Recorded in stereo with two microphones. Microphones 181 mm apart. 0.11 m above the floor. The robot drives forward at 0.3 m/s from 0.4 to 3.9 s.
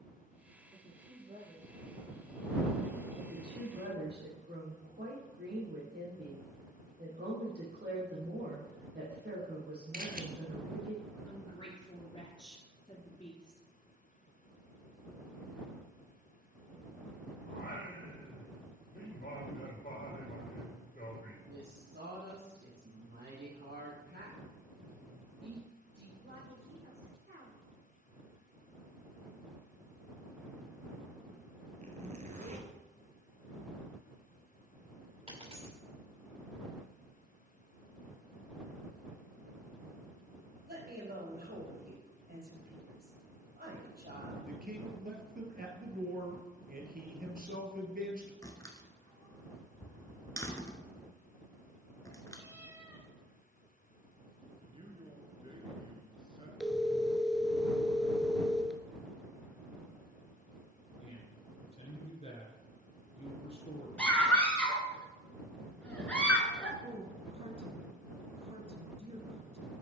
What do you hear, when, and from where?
0.7 s a woman speaking: 40° right (ahead or behind), 3.5 m; by 3.1 s 50° right (ahead or behind), 3 m
3.2 s a woman speaking: 60° right (ahead or behind), 4.5 m
9.9 s a camera shutter: 50° right (ahead or behind), 1.1 m
11.2 s a woman speaking: 25° left (ahead or behind), 2.5 m
17.5 s singing: 45° left (ahead or behind), 3 m
21.5 s a woman speaking: 65° right (ahead or behind), 3 m
26.2 s a woman speaking: 55° right (ahead or behind), 5 m
31.8 s a zipper: 40° right (ahead or behind), 1.5 m
35.3 s a dropped coin: 30° right (ahead or behind), 2.5 m
40.7 s a woman speaking: 55° right (ahead or behind), 3.5 m
44.5 s a man speaking: 50° right (ahead or behind), 2 m
48.4 s a door slam: 20° left (ahead or behind), 1.2 m
52.3 s a cat meowing: 15° right (ahead or behind), 1.6 m
54.6 s a man speaking: 30° right (ahead or behind), 1.7 m
56.6 s a phone ringing: centre (ahead or behind), 0.9 m
61.0 s a man speaking: 35° left (ahead or behind), 1.5 m
64.0 s a scream: 5° left (ahead or behind), 1.7 m
66.8 s a woman speaking: 30° right (ahead or behind), 1.5 m